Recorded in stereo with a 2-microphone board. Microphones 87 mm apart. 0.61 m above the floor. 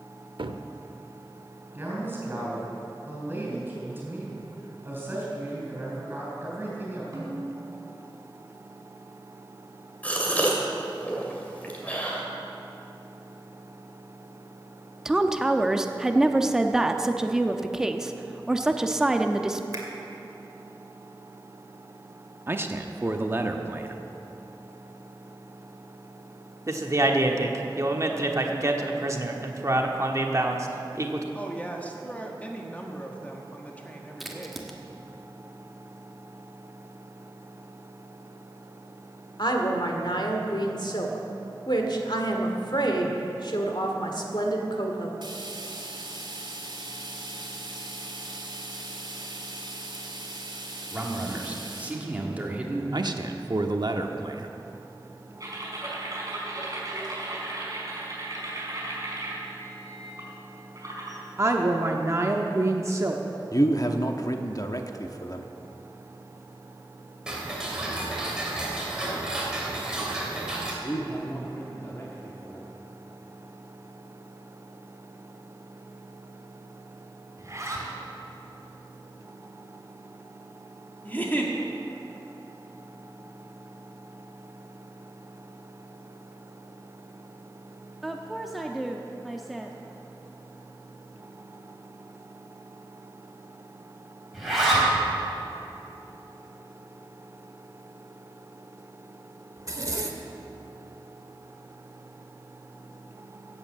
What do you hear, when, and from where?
0.4 s a cupboard door: 70° right (ahead or behind), 0.7 m
1.8 s a man speaking: 20° right (ahead or behind), 4 m
7.1 s a snare drum: 35° right (ahead or behind), 4.5 m
10.0 s a gasp: 15° left (ahead or behind), 2 m
15.1 s a woman speaking: 5° right (ahead or behind), 0.7 m
19.7 s a finger snap: 40° right (ahead or behind), 2.5 m
22.5 s a man speaking: 25° right (ahead or behind), 0.9 m
26.7 s a man speaking: 35° right (ahead or behind), 1.2 m
31.4 s a woman speaking: 15° left (ahead or behind), 1.1 m
34.2 s a crack: centre (ahead or behind), 1.4 m
39.4 s a woman speaking: 60° left (ahead or behind), 1.7 m
45.2 s frying: 60° right (ahead or behind), 2.5 m
50.9 s a man speaking: 15° right (ahead or behind), 1.7 m
52.9 s a man speaking: 55° right (ahead or behind), 0.9 m
55.4 s typing on a keyboard: 40° right (ahead or behind), 5 m
61.4 s a woman speaking: 35° right (ahead or behind), 0.8 m
63.5 s a man speaking: 45° left (ahead or behind), 0.7 m
67.3 s ticking: 10° right (ahead or behind), 3 m
70.8 s a man speaking: 35° left (ahead or behind), 1.5 m
77.4 s a zipper: 35° right (ahead or behind), 3 m
81.0 s a giggle: 20° left (ahead or behind), 1.6 m
88.0 s a woman speaking: centre (ahead or behind), 0.6 m
94.3 s a zipper: centre (ahead or behind), 4 m
99.6 s a zipper: 40° right (ahead or behind), 1.1 m